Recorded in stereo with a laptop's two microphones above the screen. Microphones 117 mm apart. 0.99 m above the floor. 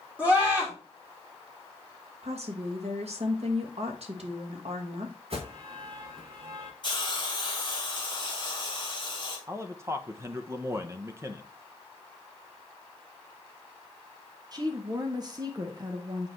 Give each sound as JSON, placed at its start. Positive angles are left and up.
{"t": 0.2, "sound": "a scream", "side_deg": -10, "distance_m": 3.0}
{"t": 2.2, "sound": "a woman speaking", "side_deg": -65, "distance_m": 1.3}
{"t": 5.3, "sound": "an alarm", "side_deg": -60, "distance_m": 4.5}
{"t": 6.8, "sound": "a hiss", "side_deg": 40, "distance_m": 2.0}
{"t": 9.5, "sound": "a man speaking", "side_deg": -25, "distance_m": 0.7}
{"t": 14.5, "sound": "a woman speaking", "side_deg": -35, "distance_m": 0.9}